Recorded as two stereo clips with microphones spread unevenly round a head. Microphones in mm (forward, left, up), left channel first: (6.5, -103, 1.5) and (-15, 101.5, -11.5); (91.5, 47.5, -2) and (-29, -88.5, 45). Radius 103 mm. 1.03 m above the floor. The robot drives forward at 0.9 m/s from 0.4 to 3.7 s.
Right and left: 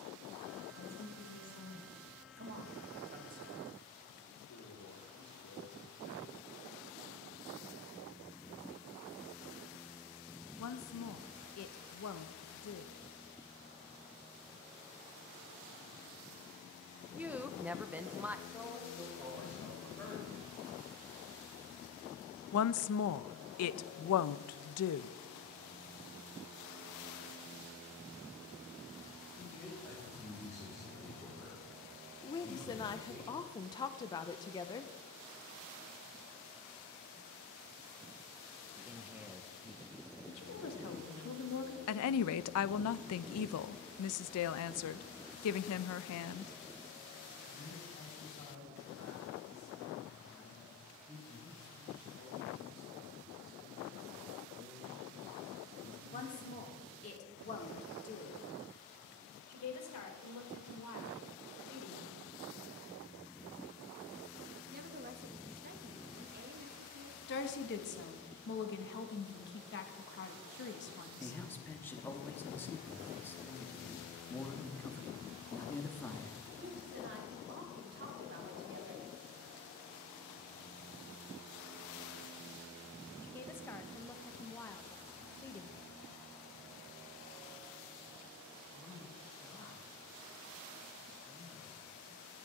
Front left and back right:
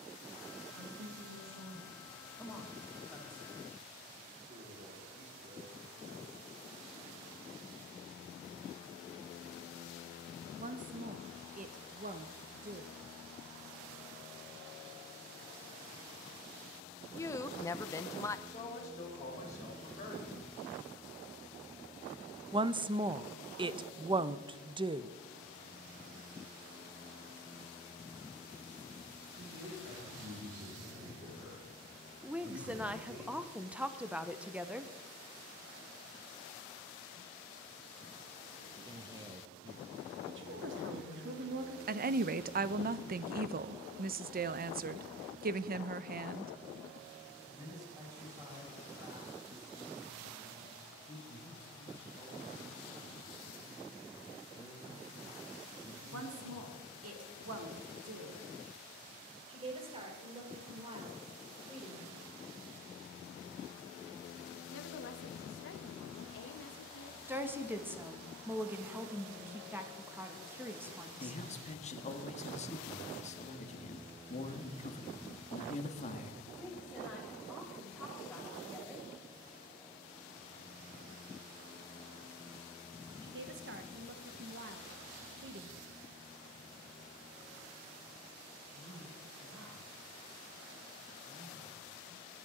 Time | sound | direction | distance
0.7 | a woman speaking | 130° right | 7 m
2.4 | a man speaking | 130° left | 1.8 m
4.5 | a man speaking | 75° right | 4 m
10.6 | a woman speaking | 80° right | 0.8 m
17.1 | a woman speaking | 25° left | 0.7 m
18.5 | a man speaking | 5° right | 6 m
22.5 | a woman speaking | 65° right | 0.5 m
29.4 | a man speaking | 160° right | 4.5 m
32.2 | a woman speaking | 25° right | 0.7 m
38.8 | a man speaking | 160° left | 0.7 m
40.3 | a woman speaking | 110° right | 2 m
41.9 | a woman speaking | 85° right | 0.6 m
47.3 | a man speaking | 60° right | 6 m
51.3 | a man speaking | 25° right | 4.5 m
56.1 | a woman speaking | 140° right | 2.5 m
59.5 | a woman speaking | 70° right | 3.5 m
64.7 | a woman speaking | 50° left | 1.0 m
67.3 | a woman speaking | 45° right | 1.6 m
71.2 | a man speaking | 5° right | 1.5 m
76.5 | a woman speaking | 130° left | 3 m
83.2 | a woman speaking | 165° right | 1.0 m
88.6 | a man speaking | 160° right | 7 m